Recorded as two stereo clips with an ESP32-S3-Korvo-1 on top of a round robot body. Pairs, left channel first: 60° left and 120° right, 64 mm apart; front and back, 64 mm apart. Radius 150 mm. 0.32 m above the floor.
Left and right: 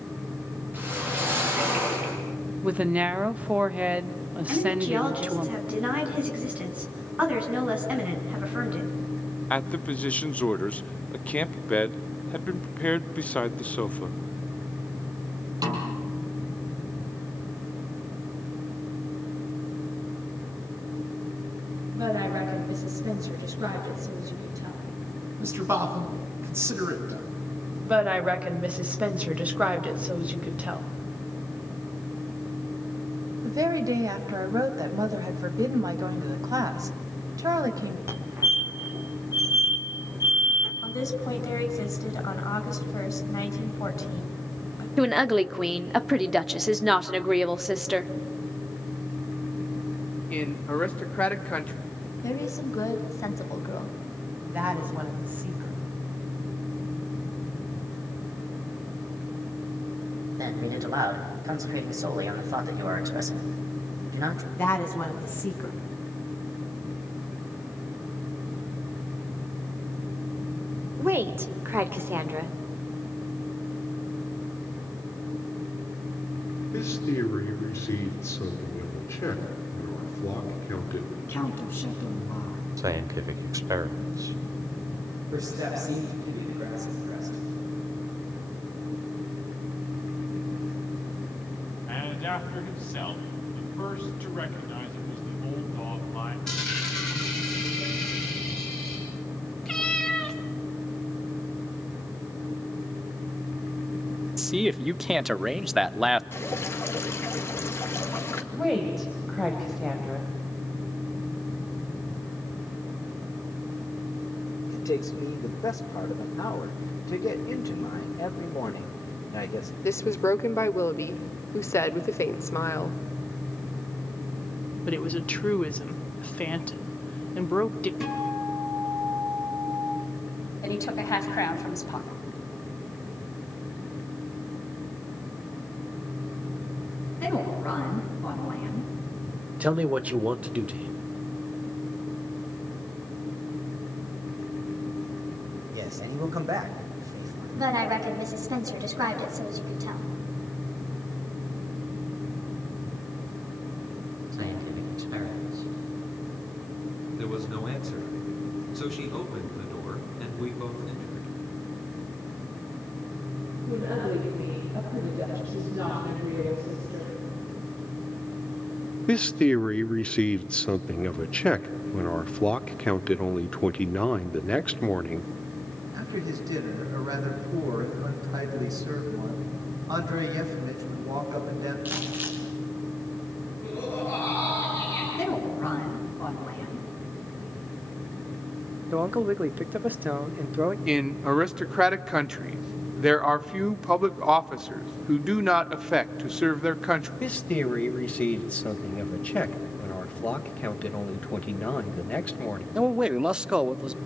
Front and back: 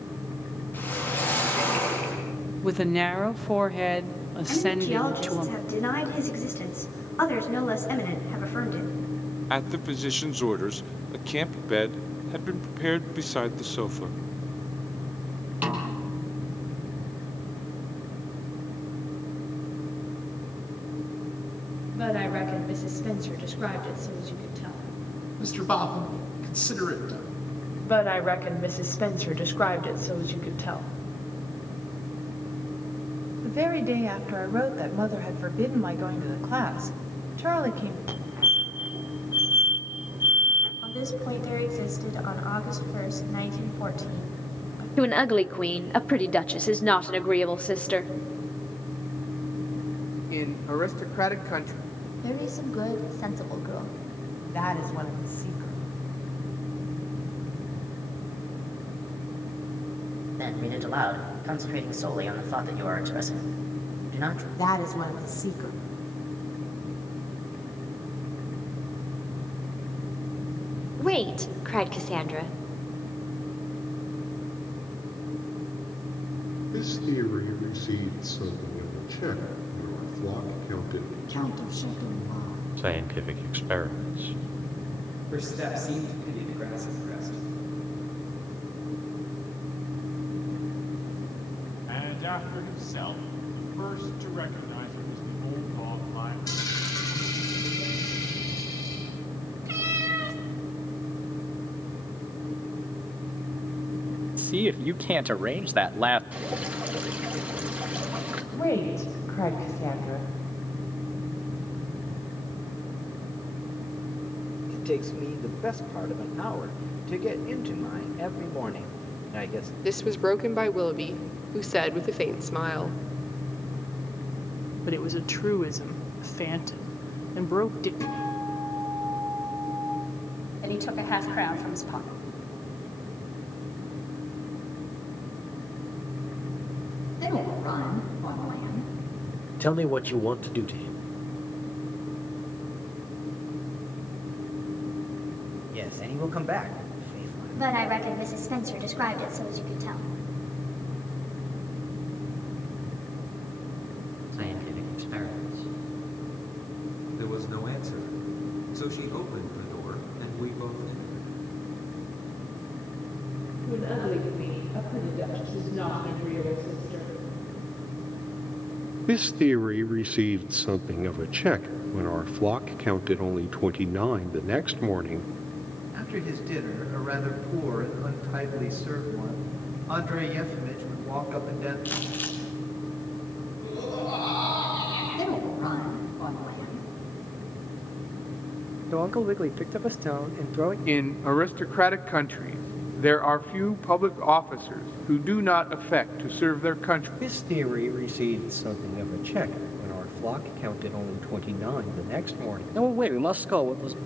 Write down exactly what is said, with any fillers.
With a narrow forehead ascending geologists to a... have denied his existence. Others no less eminent have affirmed it. At the physician's orders, a camp bed had been prepared beside the sofa. But I reckon Missus Spencer described it so as you could tell. Mister Botham, consider it done. But I reckon Missus Spencer described it so as you could tell. The very day after I wrote that Mother had forbidden my going to the class, Charlie came. On this point there existed on August first, nineteen fourteen. To an ugly queen, a pretty duchess is not an agreeable sister. In aristocratic country, there is some good, sensible girl. That is one of the secrets. Then read it aloud, concentrating solely on the thought that you are expressing. Do not. That is one of the secrets. Wait, cried Cassandra. This theory received something of a check when our flock counted Count of Chateauroux scientific experiments. Her steps seemed to pity the grass at crest. And after himself, the first to recognize it was the old dog Lila. See if you can't arrange that last. Wait, cried Cassandra. It takes me the best part of an hour to get into mine every morning. I guess this was broken by Willoughby, who said with a faint smile, but it was a truism, a phantom, and broke Dick. Then he took a half crown from his pocket. They won't run on land. Tell me what you want to do to him. Yes, and he will come back. But I reckon Missus Spencer described it so as you could tell. Scientific experiments. There was no answer, so she opened the door, and we both entered. To an ugly queen, a pretty duchess is not an agreeable sister. This theory received something of a check when our flock counted only twenty-nine the next morning. After his dinner, a rather poor and untidily served one, Andrei Yefimych would walk up and down. They don't run on land. So Uncle Wiggily picked up a stone and throwing. In aristocratic countries, there are few public officers who do not affect to serve their country. This theory received something of a check when our flock counted only twenty-nine the next morning. No, wait, we must go. What was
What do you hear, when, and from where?
0.7 s a whoosh: 60° right, 10 m
2.6 s a woman speaking: 95° right, 1.1 m
4.5 s a woman speaking: 50° right, 5 m
9.5 s a man speaking: 95° left, 0.9 m
15.6 s a snare drum: 115° right, 5.5 m
21.9 s a woman speaking: 95° right, 7 m
25.4 s a man speaking: 70° right, 4 m
27.8 s a woman speaking: 55° right, 3 m
33.4 s a woman speaking: 135° right, 3 m
38.1 s a fire alarm: 140° right, 3 m
40.8 s a woman speaking: 25° left, 4 m
45.0 s a woman speaking: 40° right, 1.5 m
50.3 s a man speaking: 5° right, 2 m
52.2 s a woman speaking: 25° left, 2.5 m
54.5 s a woman speaking: 60° right, 4.5 m
60.4 s a man speaking: 130° right, 4 m
64.5 s a woman speaking: straight ahead, 4.5 m
71.0 s a woman speaking: 75° right, 2.5 m
76.7 s a man speaking: 10° left, 5.5 m
81.2 s a man speaking: 5° left, 5 m
82.8 s a man speaking: 125° right, 1.8 m
85.3 s a man speaking: 95° right, 7.5 m
91.9 s a man speaking: 5° right, 3.5 m
96.5 s a dropped coin: 20° right, 8.5 m
99.7 s a cat meowing: 145° left, 3 m
104.4 s a man speaking: 165° left, 0.9 m
106.3 s dripping: 115° left, 1.9 m
108.5 s a woman speaking: 35° right, 3.5 m
114.7 s a man speaking: 70° left, 2.0 m
119.8 s a woman speaking: 85° left, 1.5 m
124.9 s a woman speaking: straight ahead, 1.1 m
128.0 s a guitar: 35° right, 8 m
130.6 s a woman speaking: 35° left, 3.5 m
137.2 s a woman speaking: 5° right, 7 m
139.6 s a man speaking: 55° right, 1.5 m
145.7 s a man speaking: 120° right, 3 m
147.6 s a woman speaking: 135° right, 5 m
154.3 s a man speaking: 130° right, 6.5 m
157.2 s a man speaking: 30° right, 6 m
163.7 s a woman speaking: 70° right, 8 m
169.1 s a man speaking: 120° left, 1.1 m
175.9 s a man speaking: 120° right, 6 m
181.8 s crumpling: 60° right, 4 m
183.6 s laughter: 5° left, 9 m
185.2 s a woman speaking: straight ahead, 6.5 m
188.9 s a man speaking: 155° right, 1.1 m
190.9 s a man speaking: 45° right, 1.0 m
197.2 s a man speaking: 130° left, 2 m
202.8 s a man speaking: 175° right, 0.8 m